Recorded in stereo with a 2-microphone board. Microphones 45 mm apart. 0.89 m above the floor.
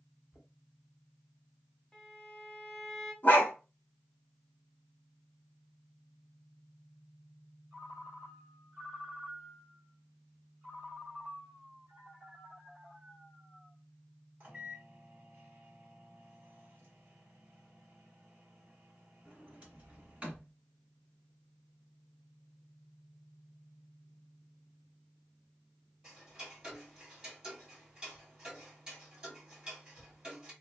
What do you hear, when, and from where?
0.3 s knocking: 10° left (ahead or behind), 1.2 m
1.9 s a violin: 20° left (ahead or behind), 1.1 m
3.2 s a dog barking: 40° left (ahead or behind), 1.3 m
7.7 s a ringtone: 35° right (ahead or behind), 1.5 m
14.4 s a microwave: 35° right (ahead or behind), 1.7 m
19.2 s a sliding door: 25° right (ahead or behind), 1.9 m
26.0 s ticking: 20° right (ahead or behind), 1.9 m